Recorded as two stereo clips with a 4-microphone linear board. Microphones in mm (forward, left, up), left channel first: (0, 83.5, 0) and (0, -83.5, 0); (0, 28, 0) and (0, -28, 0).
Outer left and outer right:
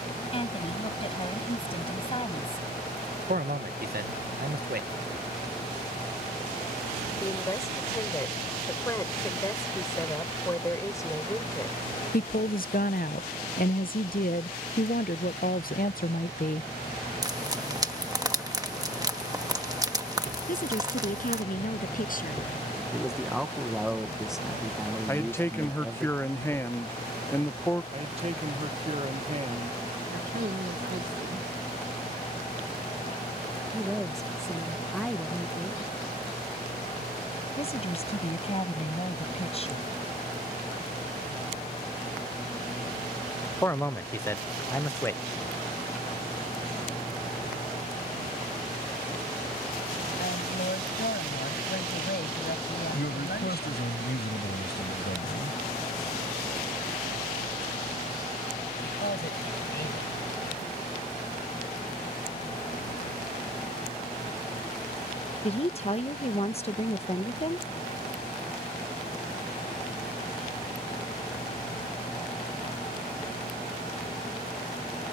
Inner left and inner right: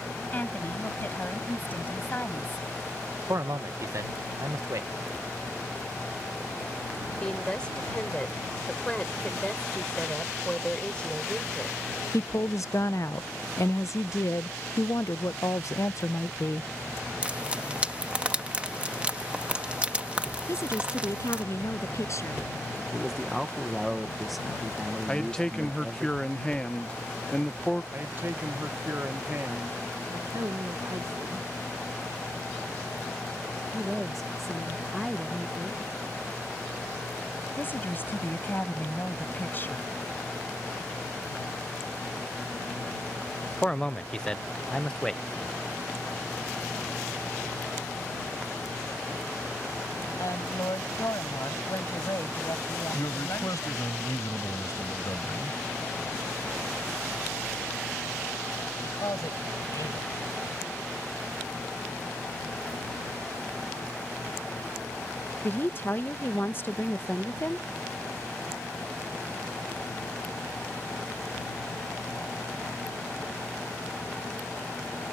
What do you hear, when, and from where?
0.3 s a woman speaking: 35° left (ahead or behind)
3.3 s a man speaking: 65° right (ahead or behind)
7.2 s a woman speaking: 20° left (ahead or behind)
12.1 s a woman speaking: 60° left (ahead or behind)
17.2 s frying: 20° right (ahead or behind)
20.5 s a woman speaking: 55° left (ahead or behind)
22.9 s a man speaking: centre (ahead or behind)
25.1 s a man speaking: 15° left (ahead or behind)
27.9 s a man speaking: 40° right (ahead or behind)
30.1 s a woman speaking: 65° right (ahead or behind)
33.7 s a woman speaking: centre (ahead or behind)
37.5 s a woman speaking: 40° left (ahead or behind)
43.6 s a man speaking: 15° left (ahead or behind)
50.2 s a woman speaking: 75° left (ahead or behind)
52.9 s a man speaking: 75° left (ahead or behind)
58.8 s a man speaking: 80° left
65.4 s a woman speaking: 40° left (ahead or behind)